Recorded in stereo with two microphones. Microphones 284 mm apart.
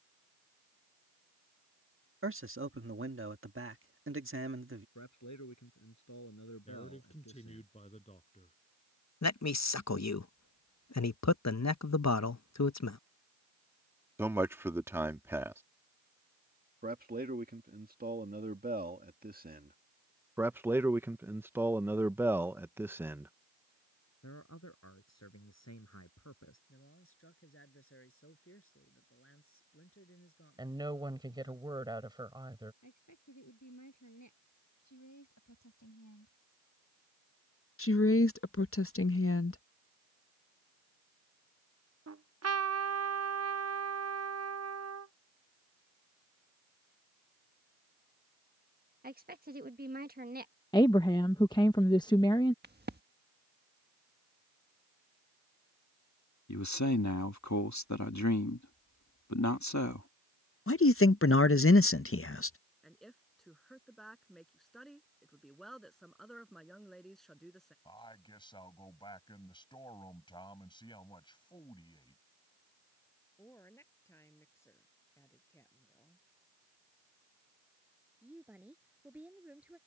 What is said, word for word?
Ursus opened the window at the back and examined the view. Perhaps later we can install another bell. Narrative continued by the doctor. Let me suckle you. And he put the neck of the bottle to its mouth. So much for the time passed. Perhaps later we can install another bell at this end. Perhaps later we can install another bell at this end. There are other arts serving the same high purpose. Nilon struck his adversary so fiercely that the lance splintered in his gauntlet. And no one could get a word out of her either. I expected it would be my turn next. She raised a protesting hand. She raised a protesting hand. I expected it would be my turn next. Abraham, who came from the Sumerian... You will say now, of course, that I dreamed, but not so. Why do you think Bernard is innocent, he asked. And if to hurt the back make you study, it would be well that some other of my young ladies shall do the same. I guess I'll go back in the storeroom, Tom, and see how much food he ate. Or next time, Mixer, added Captain Bill. You, Bunny, will be in the room to...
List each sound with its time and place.
2.2 s a man speaking: 45° right (ahead or behind)
5.0 s a man speaking: 80° left
6.7 s a man speaking: 25° left (ahead or behind)
9.2 s a man speaking: 70° left (ahead or behind)
14.2 s a man speaking: 10° right (ahead or behind)
16.8 s a man speaking: 30° right (ahead or behind)
20.4 s a man speaking: 10° right (ahead or behind)
24.2 s a man speaking: 65° left (ahead or behind)
26.7 s a man speaking: 50° left (ahead or behind)
30.6 s a woman speaking: 15° right (ahead or behind)
32.8 s a woman speaking: 85° left
34.8 s a woman speaking: 80° left
37.8 s a woman speaking: 50° left (ahead or behind)
42.1 s a trumpet: 60° right (ahead or behind)
49.0 s a woman speaking: 35° right (ahead or behind)
50.7 s a woman speaking: 15° left (ahead or behind)
52.6 s a crack: 35° right (ahead or behind)
56.5 s a man speaking: 75° left (ahead or behind)
60.7 s a man speaking: 50° left (ahead or behind)
62.8 s a woman speaking: centre (ahead or behind)
67.8 s a man speaking: 15° left (ahead or behind)
73.4 s a woman speaking: 10° left (ahead or behind)
78.2 s a woman speaking: 5° right (ahead or behind)